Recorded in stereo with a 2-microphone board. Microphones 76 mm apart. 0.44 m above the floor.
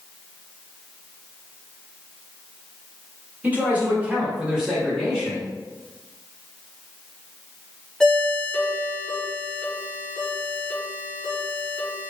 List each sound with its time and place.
3.4 s a man speaking: 25° right (ahead or behind), 1.1 m; by 5.5 s 5° left (ahead or behind), 1.1 m
8.0 s a ringtone: 10° left (ahead or behind), 0.9 m